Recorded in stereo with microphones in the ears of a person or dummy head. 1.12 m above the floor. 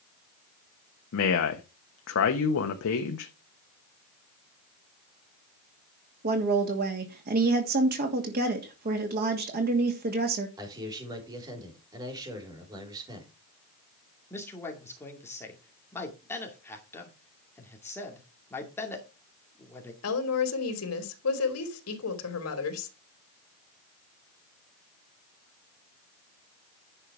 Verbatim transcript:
May I try you on a page? One rolled away, and he had some trouble to get it, for it had lodged underneath the dresser. I feared she might be offended, and I assured her of my respect. Mister Wegg was going to say, "My benefactor," and had said, "My Bennett," when it... Eleanor's uneasiness was at least equal to her mother's.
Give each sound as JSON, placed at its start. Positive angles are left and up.
{"t": 1.1, "sound": "a man speaking", "side_deg": 75, "distance_m": 0.9}
{"t": 6.2, "sound": "a woman speaking", "side_deg": -40, "distance_m": 2.0}
{"t": 10.6, "sound": "a man speaking", "side_deg": -25, "distance_m": 3.5}
{"t": 14.3, "sound": "a man speaking", "side_deg": 10, "distance_m": 2.5}
{"t": 20.0, "sound": "a woman speaking", "side_deg": 80, "distance_m": 3.0}